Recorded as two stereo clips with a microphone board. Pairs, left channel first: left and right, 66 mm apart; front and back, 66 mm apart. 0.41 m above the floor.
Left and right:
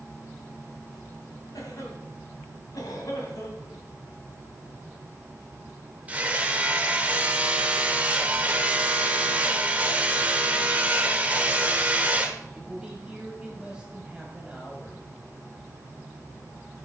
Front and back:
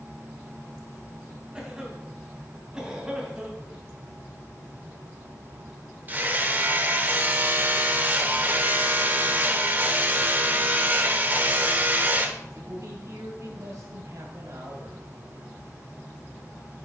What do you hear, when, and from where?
1.5 s a cough: 105° left, 2.5 m
6.1 s hammering: 145° right, 0.8 m
12.5 s a man speaking: 165° right, 2.5 m